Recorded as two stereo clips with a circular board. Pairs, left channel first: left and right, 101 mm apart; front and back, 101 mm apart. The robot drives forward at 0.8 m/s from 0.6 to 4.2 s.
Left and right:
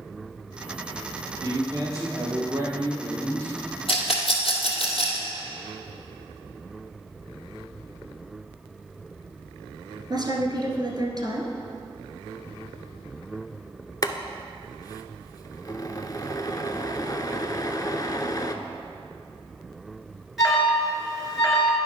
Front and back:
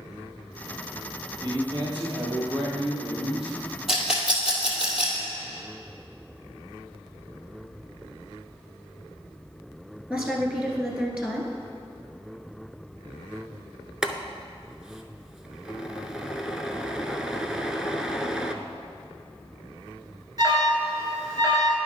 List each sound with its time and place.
1.4 s a man speaking: 135° right, 2 m; by 3.6 s 155° right, 3.5 m
3.9 s a rattle: 95° left, 1.9 m; by 5.3 s 100° left, 1.9 m
10.1 s a woman speaking: 110° right, 1.7 m
14.0 s boiling: 100° left, 0.5 m
20.4 s an alarm: 175° right, 2 m